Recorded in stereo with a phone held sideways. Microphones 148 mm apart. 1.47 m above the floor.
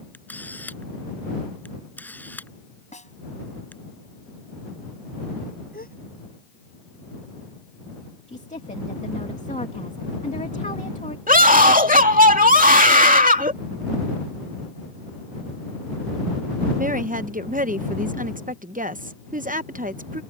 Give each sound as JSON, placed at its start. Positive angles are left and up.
{"t": 0.1, "sound": "a camera shutter", "side_deg": 10}
{"t": 2.9, "sound": "a snare drum", "side_deg": 55}
{"t": 5.7, "sound": "a gasp", "side_deg": 85}
{"t": 8.3, "sound": "a woman speaking", "side_deg": 55}
{"t": 11.3, "sound": "a scream", "side_deg": -70}
{"t": 16.8, "sound": "a woman speaking", "side_deg": -65}